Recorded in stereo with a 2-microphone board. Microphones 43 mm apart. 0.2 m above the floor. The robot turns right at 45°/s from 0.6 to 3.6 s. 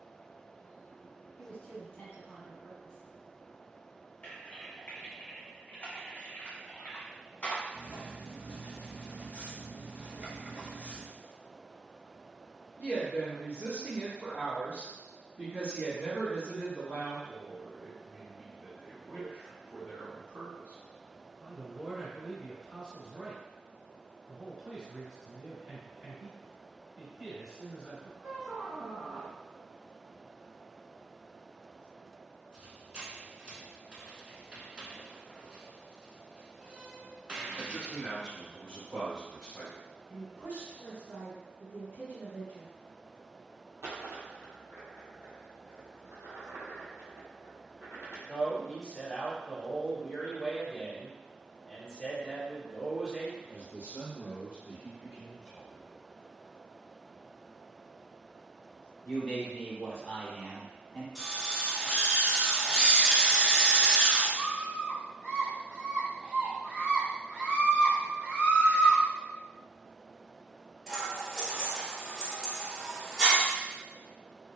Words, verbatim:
He was too intent upon her purpose. He had been resisting it for hours because he had never visited the lounge. Which were there on purpose. Oh, the Lord, I believe the apostle's right. The whole place reeks to me of hanky-panky. It did as soon as I thought. Ah! At this announcement, there was a buzz of excitement. And he pushed her aside with the opinion of interest. So he set out the whole weary way again, and said that with those eight... As the sun rose, the heat became taller. You made me what I am, and...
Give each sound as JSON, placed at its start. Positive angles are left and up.
{"t": 1.4, "sound": "a woman speaking", "side_deg": 30, "distance_m": 1.1}
{"t": 4.2, "sound": "typing on a keyboard", "side_deg": 30, "distance_m": 0.9}
{"t": 7.7, "sound": "writing", "side_deg": -40, "distance_m": 0.8}
{"t": 12.8, "sound": "a woman speaking", "side_deg": -40, "distance_m": 1.9}
{"t": 17.3, "sound": "a man speaking", "side_deg": -35, "distance_m": 1.7}
{"t": 21.4, "sound": "a man speaking", "side_deg": 15, "distance_m": 1.4}
{"t": 28.2, "sound": "a squeak", "side_deg": -20, "distance_m": 0.7}
{"t": 32.5, "sound": "a squeak", "side_deg": -20, "distance_m": 0.6}
{"t": 37.6, "sound": "a man speaking", "side_deg": -5, "distance_m": 1.4}
{"t": 40.1, "sound": "a woman speaking", "side_deg": -50, "distance_m": 1.5}
{"t": 43.8, "sound": "a dropped coin", "side_deg": -80, "distance_m": 0.8}
{"t": 48.3, "sound": "a man speaking", "side_deg": 5, "distance_m": 1.5}
{"t": 53.5, "sound": "a man speaking", "side_deg": -40, "distance_m": 1.5}
{"t": 59.0, "sound": "a man speaking", "side_deg": 10, "distance_m": 1.2}
{"t": 61.1, "sound": "a drill", "side_deg": -10, "distance_m": 1.7}
{"t": 64.4, "sound": "a scream", "side_deg": -30, "distance_m": 1.5}
{"t": 70.9, "sound": "scissors", "side_deg": 0, "distance_m": 1.1}